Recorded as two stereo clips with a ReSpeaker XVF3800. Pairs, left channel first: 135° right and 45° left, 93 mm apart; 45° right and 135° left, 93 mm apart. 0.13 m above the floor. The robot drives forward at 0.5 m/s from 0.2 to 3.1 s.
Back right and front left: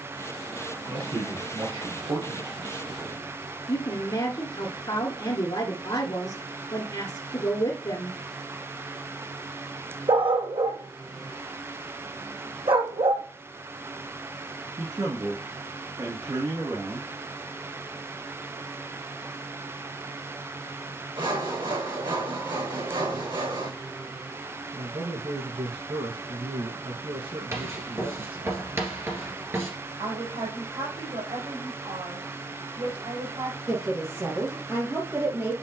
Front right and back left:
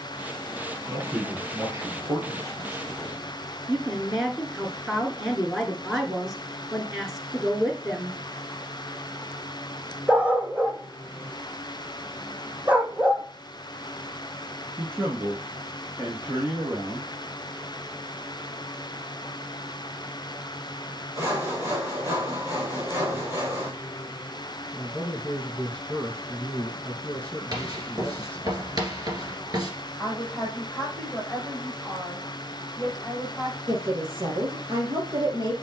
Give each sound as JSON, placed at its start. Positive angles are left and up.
{"t": 0.9, "sound": "a man speaking", "azimuth_deg": 70, "distance_m": 3.5}
{"t": 3.7, "sound": "a woman speaking", "azimuth_deg": -140, "distance_m": 1.5}
{"t": 10.1, "sound": "a dog barking", "azimuth_deg": 60, "distance_m": 1.2}
{"t": 14.8, "sound": "a man speaking", "azimuth_deg": 75, "distance_m": 1.7}
{"t": 21.2, "sound": "sawing", "azimuth_deg": 75, "distance_m": 5.5}
{"t": 24.7, "sound": "a man speaking", "azimuth_deg": 30, "distance_m": 4.5}
{"t": 27.5, "sound": "writing", "azimuth_deg": 100, "distance_m": 2.0}
{"t": 30.0, "sound": "a woman speaking", "azimuth_deg": 45, "distance_m": 4.5}
{"t": 33.7, "sound": "a woman speaking", "azimuth_deg": 105, "distance_m": 3.0}